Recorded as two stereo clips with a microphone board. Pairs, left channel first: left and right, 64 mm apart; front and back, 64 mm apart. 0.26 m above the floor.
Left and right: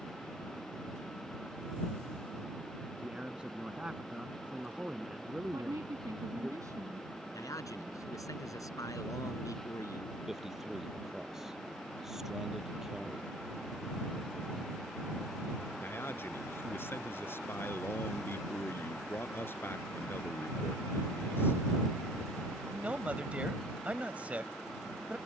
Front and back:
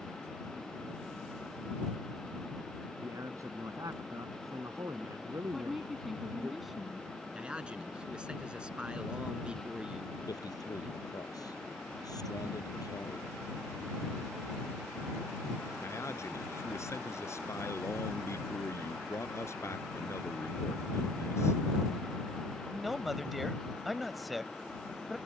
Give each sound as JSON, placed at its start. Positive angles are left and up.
{"t": 3.0, "sound": "a man speaking", "azimuth_deg": -165}
{"t": 5.5, "sound": "a woman speaking", "azimuth_deg": -95}
{"t": 7.3, "sound": "a man speaking", "azimuth_deg": 105}
{"t": 10.3, "sound": "a man speaking", "azimuth_deg": -5}
{"t": 15.8, "sound": "a man speaking", "azimuth_deg": 40}
{"t": 22.7, "sound": "a man speaking", "azimuth_deg": -95}